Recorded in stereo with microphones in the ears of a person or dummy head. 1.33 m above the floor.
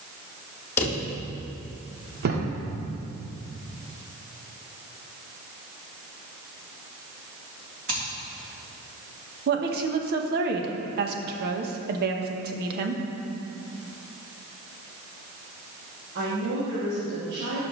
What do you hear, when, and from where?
0.8 s a drawer: 15° left (ahead or behind), 1.3 m
2.2 s a thud: 50° right (ahead or behind), 1.6 m
7.9 s scissors: 45° right (ahead or behind), 3.5 m
9.5 s a woman speaking: 60° right (ahead or behind), 1.2 m
16.1 s a woman speaking: 70° right (ahead or behind), 2.5 m